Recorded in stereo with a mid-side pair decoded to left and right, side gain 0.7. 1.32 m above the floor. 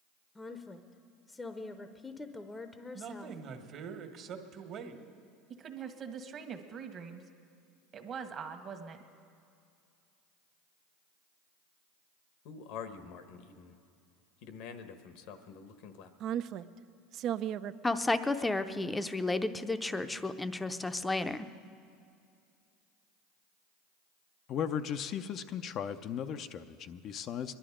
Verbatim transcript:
Conflict. Sylvia repeated the word to herself. Nothing, I fear, except to wait. He couldn't have stood the strain of three dreams. It was odd, wasn't it? Who are you, Martin Eden? He demanded of himself in the looking glass. Conflict. Sylvia repeated. How psychotherapy is related to the church will interest us later. However, Josephus contrived another stratagem besides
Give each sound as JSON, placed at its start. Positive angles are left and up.
{"t": 0.3, "sound": "a woman speaking", "azimuth_deg": 15, "distance_m": 0.8}
{"t": 2.9, "sound": "a man speaking", "azimuth_deg": -50, "distance_m": 1.7}
{"t": 5.5, "sound": "a woman speaking", "azimuth_deg": -40, "distance_m": 1.4}
{"t": 12.4, "sound": "a man speaking", "azimuth_deg": 70, "distance_m": 1.2}
{"t": 16.2, "sound": "a woman speaking", "azimuth_deg": -50, "distance_m": 0.5}
{"t": 17.8, "sound": "a woman speaking", "azimuth_deg": 10, "distance_m": 0.6}
{"t": 24.5, "sound": "a man speaking", "azimuth_deg": 45, "distance_m": 0.5}